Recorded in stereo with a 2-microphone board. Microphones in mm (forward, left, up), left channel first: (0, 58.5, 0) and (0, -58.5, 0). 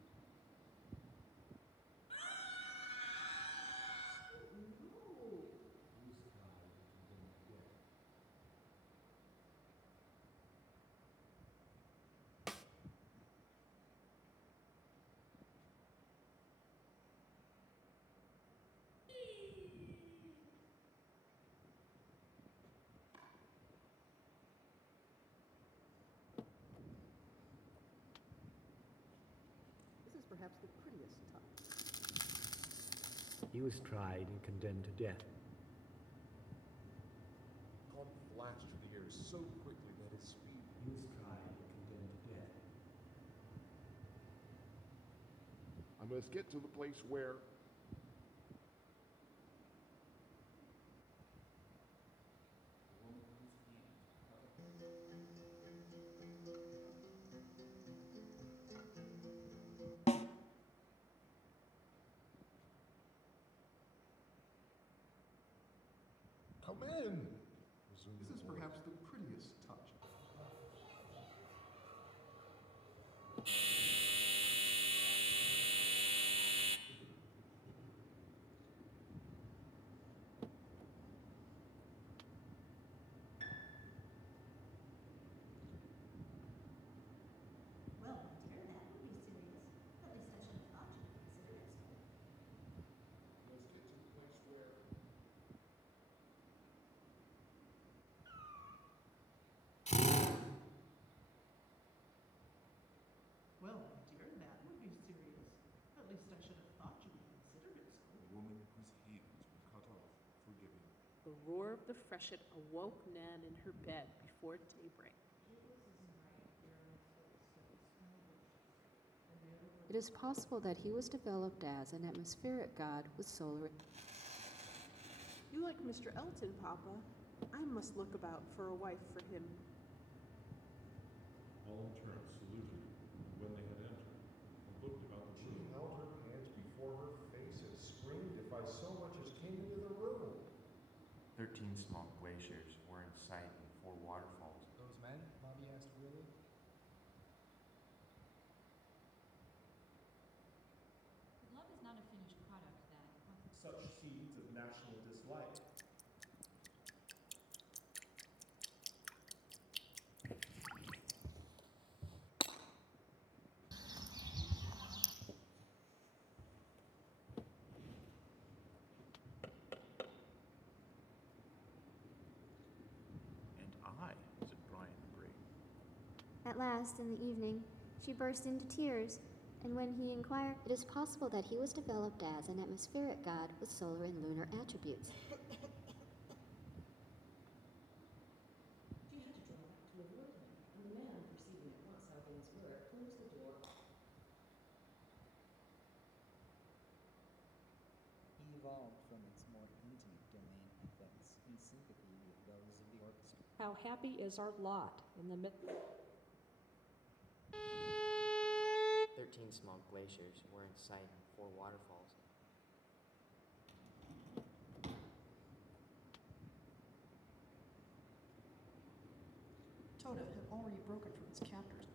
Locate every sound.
2.1 s a scream: 55° left (ahead or behind), 7.5 m
4.3 s a woman speaking: 25° left (ahead or behind), 7 m
5.9 s a man speaking: 50° right (ahead or behind), 5.5 m
12.5 s a snare drum: 5° right (ahead or behind), 0.8 m
19.1 s singing: 50° right (ahead or behind), 7.5 m
23.1 s chopping: 50° right (ahead or behind), 8 m
30.1 s a man speaking: 35° right (ahead or behind), 1.0 m
31.6 s a crack: 35° left (ahead or behind), 0.7 m
33.5 s a man speaking: 10° right (ahead or behind), 1.0 m
37.9 s a man speaking: 35° right (ahead or behind), 2 m
40.8 s a man speaking: 25° left (ahead or behind), 5 m
46.0 s a man speaking: 10° right (ahead or behind), 0.8 m
52.9 s a man speaking: 15° left (ahead or behind), 7.5 m
54.6 s a guitar: 25° right (ahead or behind), 1.5 m
60.1 s a snare drum: 70° left (ahead or behind), 0.9 m
66.6 s a man speaking: 50° left (ahead or behind), 2.0 m
68.2 s a man speaking: centre (ahead or behind), 4.5 m
70.0 s a bell: 55° right (ahead or behind), 1.3 m
76.9 s laughter: 85° right, 9.5 m
83.4 s a piano: 75° right (ahead or behind), 5 m
88.0 s a woman speaking: 25° right (ahead or behind), 5.5 m
93.4 s a man speaking: 60° right (ahead or behind), 8 m
98.2 s a cat meowing: 35° right (ahead or behind), 3.5 m
99.9 s a drill: 80° left, 2.5 m
103.6 s a woman speaking: 10° right (ahead or behind), 5 m
108.2 s a man speaking: 5° right (ahead or behind), 4 m
111.2 s a woman speaking: 20° left (ahead or behind), 1.1 m
115.4 s a woman speaking: 10° right (ahead or behind), 6 m
119.9 s a woman speaking: 30° right (ahead or behind), 0.8 m
123.8 s tearing paper: 70° right (ahead or behind), 2 m
125.5 s a woman speaking: 25° left (ahead or behind), 1.4 m
131.7 s a man speaking: 80° right, 6.5 m
135.4 s a man speaking: 40° right (ahead or behind), 8.5 m
141.4 s a man speaking: 15° left (ahead or behind), 3.5 m
144.8 s a man speaking: 45° right (ahead or behind), 3.5 m
151.4 s a woman speaking: 45° right (ahead or behind), 5 m
153.5 s a man speaking: 35° right (ahead or behind), 8.5 m
155.6 s dripping: 5° left (ahead or behind), 0.5 m
160.2 s footsteps: 20° left (ahead or behind), 0.5 m; by 162.3 s 50° right (ahead or behind), 1.2 m
162.4 s breaking glass: 50° left (ahead or behind), 1.4 m
163.7 s a bird: 35° right (ahead or behind), 1.9 m
165.2 s footsteps: 55° right (ahead or behind), 0.8 m; by 169.3 s 70° right (ahead or behind), 5.5 m
169.4 s knocking: 20° left (ahead or behind), 1.9 m
173.6 s a man speaking: 15° left (ahead or behind), 1.4 m
176.4 s a woman speaking: 25° left (ahead or behind), 0.8 m
180.7 s a woman speaking: 35° right (ahead or behind), 1.1 m
185.1 s a cough: 50° right (ahead or behind), 2.5 m
189.1 s a woman speaking: 60° right (ahead or behind), 9 m
193.6 s breaking glass: 60° right (ahead or behind), 9 m
198.4 s a man speaking: 65° left (ahead or behind), 2 m
203.6 s a woman speaking: 45° right (ahead or behind), 1.0 m
205.6 s a whoosh: 20° right (ahead or behind), 6.5 m
207.5 s a violin: 10° left (ahead or behind), 0.5 m
209.2 s a man speaking: 45° left (ahead or behind), 1.6 m
213.7 s a drawer: 75° right (ahead or behind), 1.9 m
220.0 s a woman speaking: 5° left (ahead or behind), 3.5 m